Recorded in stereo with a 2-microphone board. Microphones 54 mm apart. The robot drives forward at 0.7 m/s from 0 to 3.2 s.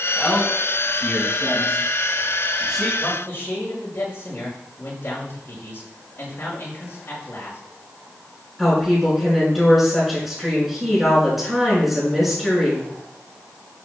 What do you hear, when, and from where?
0.1 s a man speaking: 15° left (ahead or behind), 4 m; by 2.9 s 10° left (ahead or behind), 6 m
3.0 s a man speaking: 45° left (ahead or behind), 5 m
8.6 s a woman speaking: centre (ahead or behind), 5 m